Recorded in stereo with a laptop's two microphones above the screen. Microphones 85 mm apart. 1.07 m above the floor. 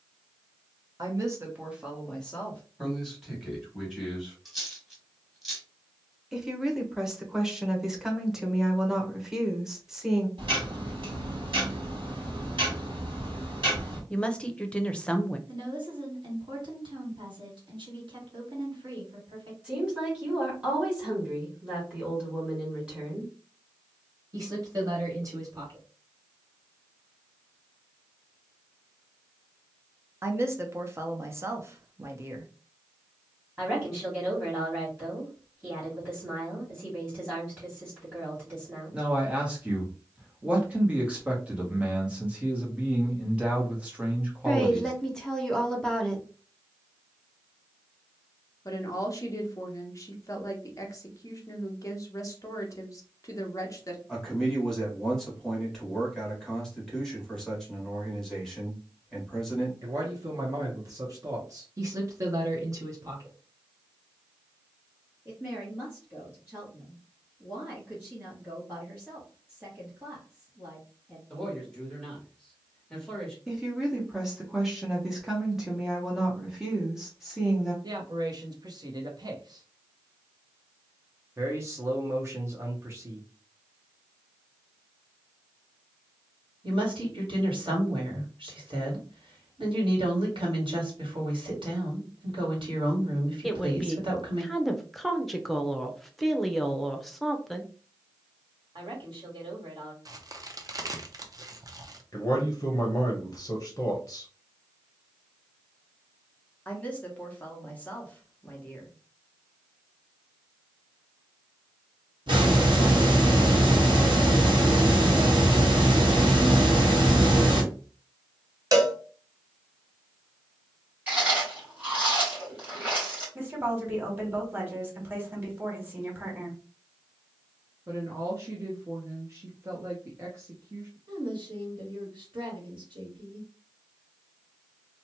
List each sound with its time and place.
1.0 s a woman speaking: 50° right (ahead or behind), 0.9 m; by 2.6 s 20° left (ahead or behind), 1.0 m
2.8 s a man speaking: 5° right (ahead or behind), 1.5 m
4.5 s a dropped coin: centre (ahead or behind), 0.9 m
6.3 s a woman speaking: 5° right (ahead or behind), 0.8 m
10.4 s ticking: 80° right, 1.5 m
14.1 s a woman speaking: 15° left (ahead or behind), 0.6 m
15.5 s a woman speaking: 70° right (ahead or behind), 1.6 m
19.6 s a woman speaking: 15° right (ahead or behind), 1.5 m
24.3 s a woman speaking: 40° right (ahead or behind), 1.4 m
30.2 s a woman speaking: 30° right (ahead or behind), 0.5 m
33.6 s a woman speaking: 25° right (ahead or behind), 1.4 m
38.9 s a man speaking: 15° right (ahead or behind), 0.9 m
44.5 s a woman speaking: 5° left (ahead or behind), 0.6 m
48.6 s a woman speaking: 40° left (ahead or behind), 0.6 m
54.1 s a man speaking: 5° left (ahead or behind), 1.3 m
59.8 s a man speaking: 40° right (ahead or behind), 0.7 m
61.8 s a woman speaking: 40° right (ahead or behind), 0.7 m
65.2 s a woman speaking: 20° right (ahead or behind), 0.9 m
71.3 s a man speaking: 5° left (ahead or behind), 1.1 m
73.5 s a woman speaking: 5° right (ahead or behind), 0.6 m
77.8 s a man speaking: 55° right (ahead or behind), 0.8 m
81.4 s a man speaking: 30° right (ahead or behind), 0.7 m
86.6 s a woman speaking: 75° right (ahead or behind), 1.5 m
93.4 s a woman speaking: centre (ahead or behind), 0.6 m
98.8 s a woman speaking: 80° right, 1.4 m
100.0 s a crack: 45° right (ahead or behind), 0.5 m
102.1 s a man speaking: 35° left (ahead or behind), 0.7 m
106.7 s a woman speaking: 15° left (ahead or behind), 0.8 m
112.3 s a hiss: 70° right (ahead or behind), 1.3 m
118.7 s a cowbell: 40° right (ahead or behind), 1.2 m
121.1 s chewing: 20° right (ahead or behind), 1.4 m
123.3 s a woman speaking: 20° right (ahead or behind), 1.1 m
127.9 s a woman speaking: 30° right (ahead or behind), 0.6 m
131.1 s a woman speaking: 70° right (ahead or behind), 1.4 m